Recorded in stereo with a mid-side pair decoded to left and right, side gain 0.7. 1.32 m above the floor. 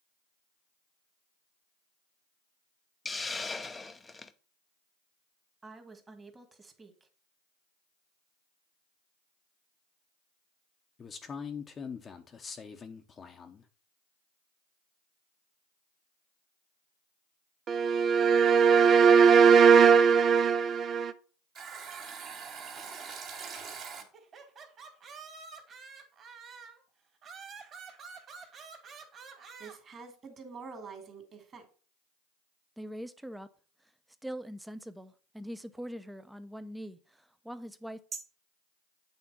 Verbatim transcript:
I was unable to speak. He was trying to invent a saving plan. This has a demoralizing effect. They raised her up, still insensible, and he supported her on one knee, while his wife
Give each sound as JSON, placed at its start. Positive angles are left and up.
{"t": 3.0, "sound": "a hiss", "azimuth_deg": 15, "distance_m": 0.6}
{"t": 5.6, "sound": "a woman speaking", "azimuth_deg": -20, "distance_m": 1.7}
{"t": 11.0, "sound": "a man speaking", "azimuth_deg": 30, "distance_m": 0.8}
{"t": 17.7, "sound": "a violin", "azimuth_deg": -35, "distance_m": 0.5}
{"t": 21.6, "sound": "a running tap", "azimuth_deg": -45, "distance_m": 2.5}
{"t": 24.1, "sound": "laughter", "azimuth_deg": -40, "distance_m": 2.5}
{"t": 29.6, "sound": "a woman speaking", "azimuth_deg": -35, "distance_m": 2.5}
{"t": 32.8, "sound": "a woman speaking", "azimuth_deg": -5, "distance_m": 0.7}
{"t": 38.1, "sound": "hammering", "azimuth_deg": -30, "distance_m": 1.4}